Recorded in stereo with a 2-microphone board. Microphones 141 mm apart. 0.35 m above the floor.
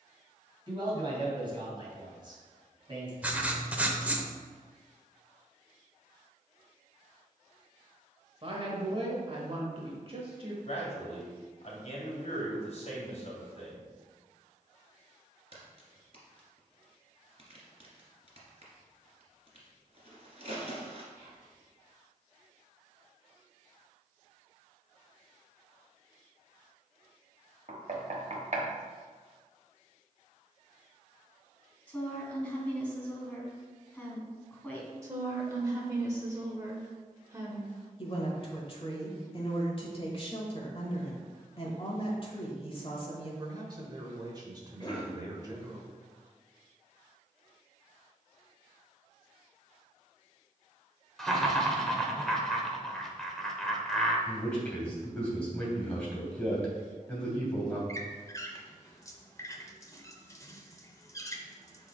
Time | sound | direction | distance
0.7 | a man speaking | 35° right (ahead or behind) | 2.5 m
3.2 | writing | 10° right (ahead or behind) | 0.7 m
8.4 | a woman speaking | 40° right (ahead or behind) | 1.2 m
10.7 | a man speaking | 50° left (ahead or behind) | 2.5 m
15.5 | a crack | 45° right (ahead or behind) | 1.8 m
21.1 | whispering | 20° right (ahead or behind) | 1.9 m
27.7 | knocking | 55° right (ahead or behind) | 1.2 m
31.9 | a woman speaking | 10° left (ahead or behind) | 3 m
35.0 | a woman speaking | 20° right (ahead or behind) | 0.9 m
38.0 | a woman speaking | 40° left (ahead or behind) | 1.3 m
43.4 | a man speaking | 30° right (ahead or behind) | 1.2 m
44.8 | a cough | 30° left (ahead or behind) | 1.5 m
51.2 | laughter | 5° left (ahead or behind) | 0.9 m
54.3 | a man speaking | 10° left (ahead or behind) | 2.5 m
57.9 | a squeak | 25° left (ahead or behind) | 0.6 m